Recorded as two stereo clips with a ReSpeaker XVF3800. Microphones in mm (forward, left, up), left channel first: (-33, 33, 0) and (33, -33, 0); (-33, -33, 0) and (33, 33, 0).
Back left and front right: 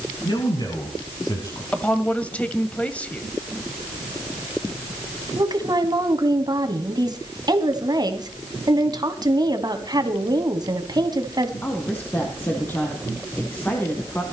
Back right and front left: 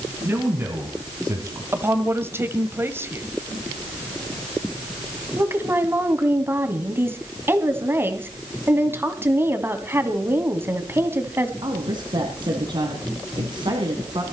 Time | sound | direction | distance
0.2 | a man speaking | 110° left | 3 m
1.7 | a woman speaking | 75° left | 1.3 m
5.4 | a woman speaking | 15° right | 1.8 m
11.6 | a woman speaking | 70° left | 2.5 m